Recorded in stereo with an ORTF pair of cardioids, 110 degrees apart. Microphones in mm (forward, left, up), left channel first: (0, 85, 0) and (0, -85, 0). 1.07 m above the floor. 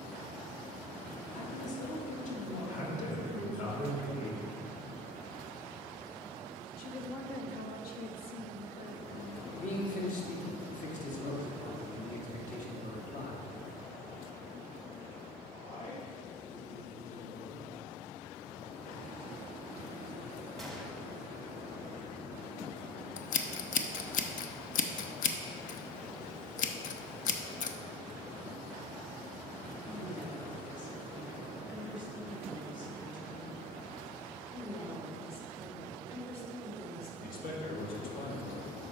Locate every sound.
1.3 s a woman speaking: 50° left, 1.7 m
2.7 s a man speaking: 40° left, 3 m
6.8 s a woman speaking: 65° left, 1.1 m
9.5 s a man speaking: 50° left, 1.8 m
15.5 s a man speaking: 60° left, 3 m
20.6 s a gunshot: straight ahead, 1.0 m
23.2 s scissors: 55° left, 0.6 m
29.9 s a woman speaking: 30° left, 2.5 m
34.5 s a woman speaking: 35° left, 2 m
37.2 s a man speaking: 65° left, 1.8 m